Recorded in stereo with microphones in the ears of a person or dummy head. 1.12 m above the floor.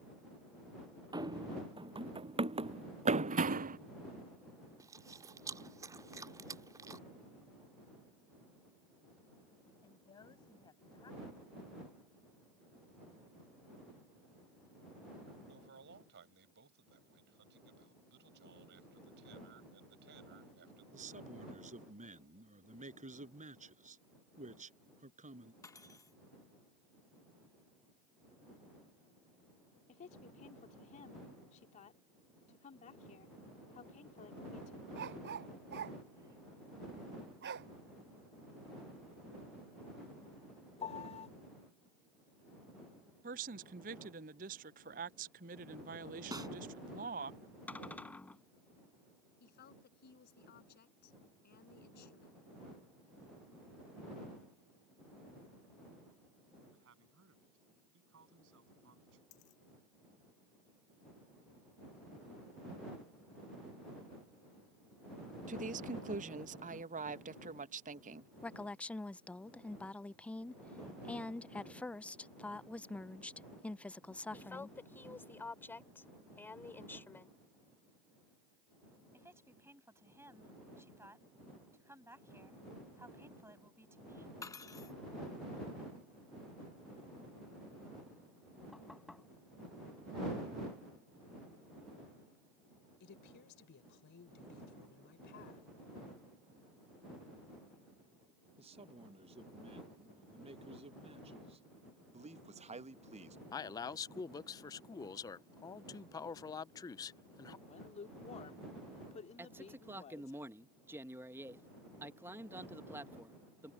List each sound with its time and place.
1.1 s running footsteps: 25° right (ahead or behind); by 3.8 s 45° right (ahead or behind)
4.8 s chewing: 15° right (ahead or behind)
9.8 s a woman speaking: 20° left (ahead or behind)
15.5 s a man speaking: 55° right (ahead or behind)
20.9 s a man speaking: 40° right (ahead or behind)
25.6 s cutlery clinking: 15° left (ahead or behind)
29.9 s a woman speaking: 45° left (ahead or behind)
35.0 s a dog barking: 60° right (ahead or behind)
40.8 s a piano: 25° left (ahead or behind)
43.2 s a woman speaking: 45° right (ahead or behind)
46.3 s a snare drum: 20° right (ahead or behind)
47.7 s a cupboard door: 5° left (ahead or behind)
49.4 s a woman speaking: 45° left (ahead or behind)
56.7 s a man speaking: 70° right (ahead or behind)
59.3 s a dropped coin: 35° left (ahead or behind)
65.5 s a woman speaking: 40° right (ahead or behind)
68.4 s a woman speaking: 5° left (ahead or behind)
74.3 s a woman speaking: 5° left (ahead or behind)
79.1 s a woman speaking: 15° right (ahead or behind)
84.4 s cutlery clinking: 15° left (ahead or behind)
88.7 s knocking: 5° right (ahead or behind)
93.0 s a woman speaking: 55° left (ahead or behind)
98.6 s a man speaking: 35° right (ahead or behind)
102.1 s a man speaking: 35° right (ahead or behind)
103.5 s a man speaking: 20° left (ahead or behind)
107.7 s a woman speaking: 30° left (ahead or behind)
109.4 s a man speaking: 10° right (ahead or behind)